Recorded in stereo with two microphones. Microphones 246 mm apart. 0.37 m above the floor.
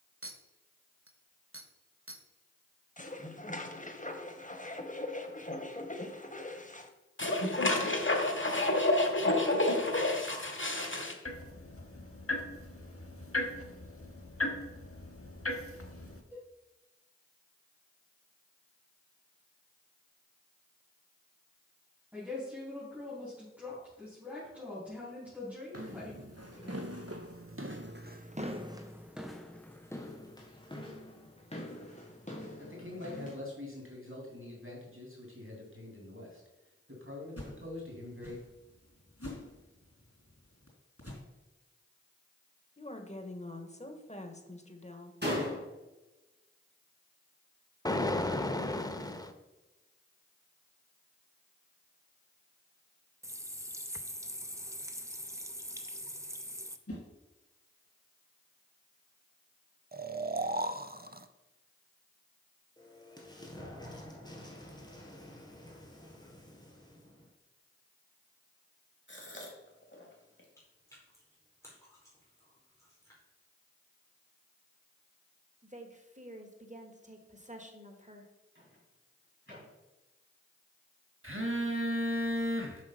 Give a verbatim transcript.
I guess your little girl must have dropped this ragdoll down into the drain pipe. The king might have less reason to exult in the advantages which he had obtained in the West. The Parliament proposed to him very... You are getting on so fast, Mister Dell. Vague fears began to take possession of her.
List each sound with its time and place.
0.2 s a clink: 60° right (ahead or behind), 0.9 m
3.0 s dishes clattering: 30° left (ahead or behind), 1.0 m
7.2 s dishes clattering: 55° left (ahead or behind), 1.3 m
11.2 s ticking: 65° left (ahead or behind), 1.2 m
16.3 s a cowbell: 10° right (ahead or behind), 4 m
22.1 s a woman speaking: 5° right (ahead or behind), 3.5 m
25.7 s footsteps: 70° right (ahead or behind), 1.7 m; by 33.4 s 30° left (ahead or behind), 3.5 m
32.6 s a man speaking: 55° right (ahead or behind), 3 m
37.4 s a whoosh: 70° left (ahead or behind), 3.5 m
42.8 s a woman speaking: 25° left (ahead or behind), 1.2 m
45.2 s a door slam: 45° right (ahead or behind), 3.5 m
47.9 s an explosion: 15° left (ahead or behind), 0.6 m
53.2 s a running tap: 10° right (ahead or behind), 0.6 m
56.9 s a whoosh: 70° left (ahead or behind), 3 m
59.9 s snoring: 40° right (ahead or behind), 0.6 m
62.8 s an explosion: 15° left (ahead or behind), 2.0 m
69.1 s a gasp: 50° left (ahead or behind), 2.5 m
70.6 s chewing: 10° left (ahead or behind), 5 m
75.6 s a woman speaking: 30° right (ahead or behind), 1.2 m
78.5 s a microwave: 50° right (ahead or behind), 5 m
81.2 s a phone buzzing: 55° right (ahead or behind), 1.7 m